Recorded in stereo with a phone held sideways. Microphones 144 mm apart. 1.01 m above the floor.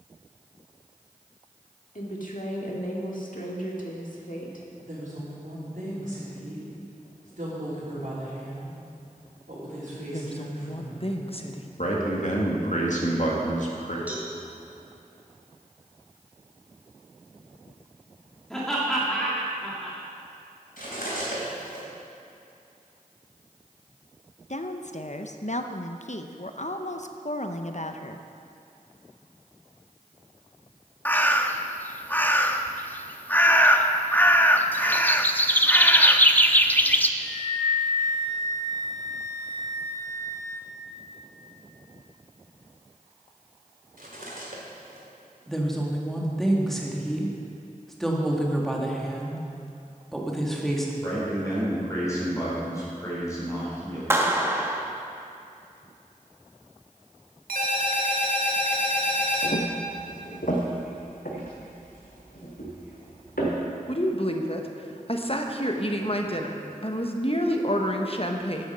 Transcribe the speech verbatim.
In betraying a nameless stranger to his fate, there was only one thing, said he, still holding her by the hand, but with his face There's only one thing, said he. Right then, praising by his praise. Downstairs, Malcolm and Keith were almost quarreling about her. There was only one thing, said he, still holding her by the hand, but with his face right then, praising by his praise not healed. Would you believe it? I sat here eating my dinner and was nearly ordering champagne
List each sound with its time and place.
1.9 s a woman speaking: 65° left (ahead or behind), 1.9 m
4.8 s a woman speaking: 70° right (ahead or behind), 3 m
10.1 s a woman speaking: 45° left (ahead or behind), 0.9 m
11.8 s a man speaking: 60° left (ahead or behind), 2.0 m
14.1 s a cowbell: 10° right (ahead or behind), 1.9 m
18.5 s laughter: 5° left (ahead or behind), 1.9 m
20.8 s cutlery clinking: 80° left, 4 m
24.5 s a woman speaking: 55° left (ahead or behind), 0.6 m
31.1 s a bird: 10° left (ahead or behind), 0.5 m
37.2 s a flute: 15° left (ahead or behind), 1.4 m
44.0 s cutlery clinking: 90° right, 2.5 m
45.5 s a woman speaking: centre (ahead or behind), 1.7 m
51.0 s a man speaking: 20° left (ahead or behind), 4.5 m
54.1 s a clap: 20° right (ahead or behind), 1.0 m
57.5 s a ringtone: 80° right, 1.8 m
59.4 s footsteps: 45° left (ahead or behind), 1.4 m; by 63.5 s 80° left, 5.5 m
63.9 s a woman speaking: 40° left (ahead or behind), 0.9 m